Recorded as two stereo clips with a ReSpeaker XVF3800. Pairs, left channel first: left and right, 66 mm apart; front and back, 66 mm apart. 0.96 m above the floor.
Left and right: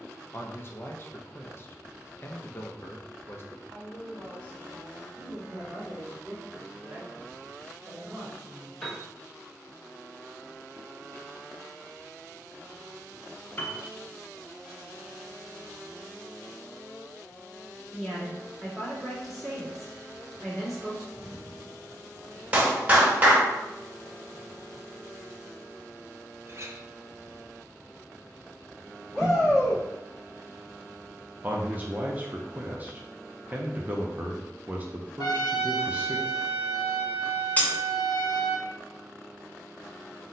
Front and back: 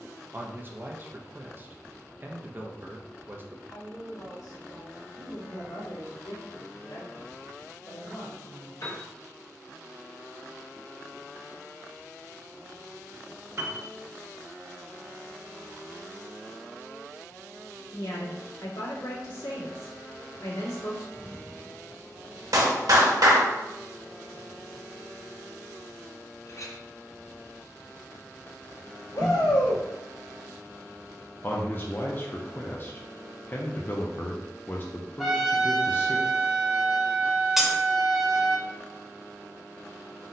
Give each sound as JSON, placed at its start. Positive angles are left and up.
{"t": 0.3, "sound": "a man speaking", "azimuth_deg": 130, "distance_m": 0.6}
{"t": 3.7, "sound": "a woman speaking", "azimuth_deg": 20, "distance_m": 1.7}
{"t": 5.2, "sound": "a man speaking", "azimuth_deg": -25, "distance_m": 1.7}
{"t": 8.8, "sound": "a piano", "azimuth_deg": 10, "distance_m": 1.1}
{"t": 13.6, "sound": "a piano", "azimuth_deg": 145, "distance_m": 0.6}
{"t": 17.9, "sound": "a woman speaking", "azimuth_deg": 0, "distance_m": 1.9}
{"t": 21.2, "sound": "an explosion", "azimuth_deg": -35, "distance_m": 1.3}
{"t": 22.5, "sound": "a clap", "azimuth_deg": -160, "distance_m": 1.0}
{"t": 26.5, "sound": "a clink", "azimuth_deg": -40, "distance_m": 0.6}
{"t": 29.1, "sound": "a shout", "azimuth_deg": -5, "distance_m": 1.6}
{"t": 31.4, "sound": "a man speaking", "azimuth_deg": -40, "distance_m": 0.5}
{"t": 35.2, "sound": "a trumpet", "azimuth_deg": 90, "distance_m": 1.0}
{"t": 37.6, "sound": "breaking glass", "azimuth_deg": 105, "distance_m": 0.7}